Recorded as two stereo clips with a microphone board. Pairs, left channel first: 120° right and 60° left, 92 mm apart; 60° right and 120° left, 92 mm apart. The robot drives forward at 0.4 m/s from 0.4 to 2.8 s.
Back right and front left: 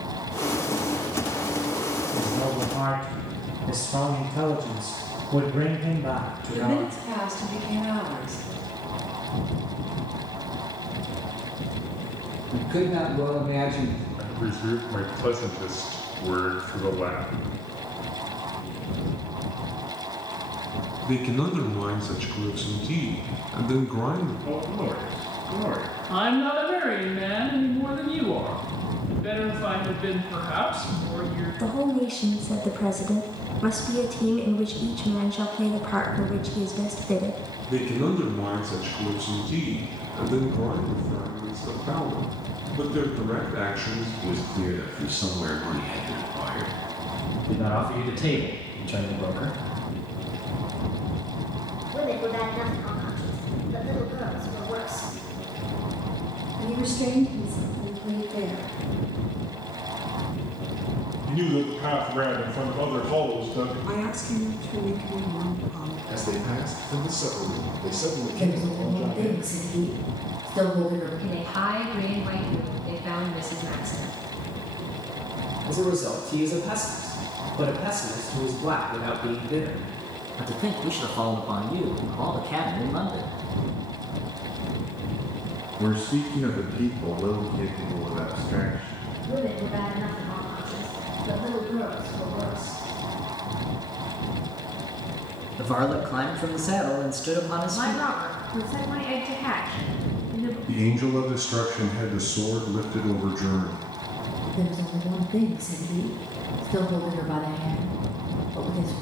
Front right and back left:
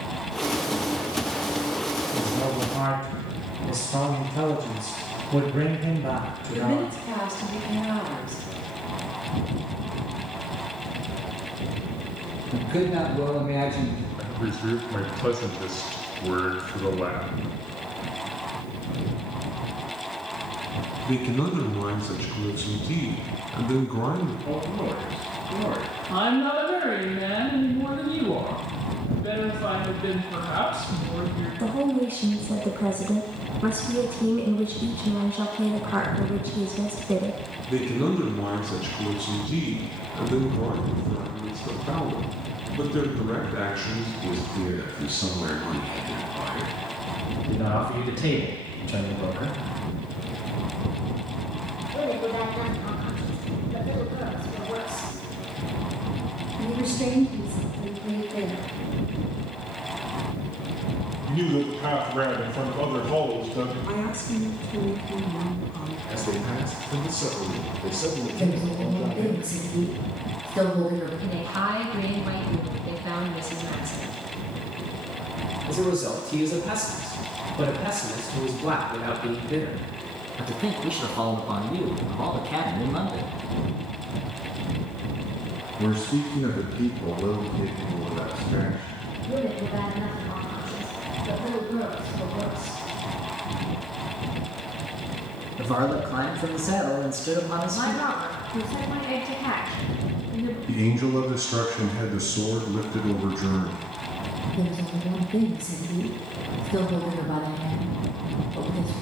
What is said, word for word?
His noble heart, his strong intelligence would bring him back to God. The minutes passed and became hours. I could not well imagine. I reserve my pleasantest word for the lad. They can undermine such clerks indeed, and then grind them. Oh, Lord, Lord. I'm not a married man any more than you are. Better if I had been perhaps more your... The whole nation, said the President, must be a team in which each man shall play the part for which he is best fitted. They can undermine such clerks indeed, and then grind the fragments of power. But their direct actions... It was clear that from somewhere money had been acquired. Did not offer you the table, returned the broker. Women were bad enough in all countries, but little girls were worse. He restrained himself and played fair. He knew that the path ran in front of other hollows that... I asked you to make me one pond. As they passed from the settlement, they suddenly came to a woman big, said he, still holding her. In a high gray and white room, they found Missus Maxon. As a result, he is a pessimist, but a pessimist who is black without being bitter. But to think we should have fallen upon you, of all the cabin in London. We're speaking of the people, little capable of abstraction. Women were bad enough in all countries, but little girls were worse. The varlet climbed from the saddle and stood upon his feet. My robber, who set my egg to hatch. The... the angel of destruction had the sword lifted over Germany. There was only one thing, said he, still holding her by the hand, but with his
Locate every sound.
2.1 s a man speaking: 55° left, 3.5 m; by 7.0 s 60° left, 3 m
6.5 s a woman speaking: 10° left, 2.5 m
12.5 s a man speaking: 55° left, 3 m
14.2 s a man speaking: 140° right, 1.3 m
21.1 s a man speaking: 45° right, 1.1 m
24.4 s a man speaking: 105° left, 1.7 m
26.1 s a woman speaking: 35° right, 2 m
31.6 s a woman speaking: 150° left, 1.1 m
37.7 s a man speaking: 40° left, 1.9 m
44.2 s a man speaking: 95° left, 1.6 m
47.5 s a man speaking: 115° right, 1.8 m
51.9 s a woman speaking: 80° right, 2 m
56.6 s a woman speaking: 45° left, 2.5 m
61.3 s a man speaking: 50° left, 3.5 m
63.9 s a woman speaking: 25° right, 1.2 m
66.1 s a man speaking: 65° left, 2.5 m
68.4 s a woman speaking: 50° left, 2.5 m
71.2 s a woman speaking: 80° left, 1.5 m
75.7 s a man speaking: 40° left, 3 m
80.4 s a man speaking: 60° left, 1.2 m
85.8 s a man speaking: 60° right, 1.4 m
89.3 s a woman speaking: 30° left, 3 m
95.6 s a man speaking: 150° left, 1.2 m
97.7 s a woman speaking: 70° right, 1.5 m
100.7 s a man speaking: 85° left, 1.5 m
104.5 s a woman speaking: 90° right, 1.7 m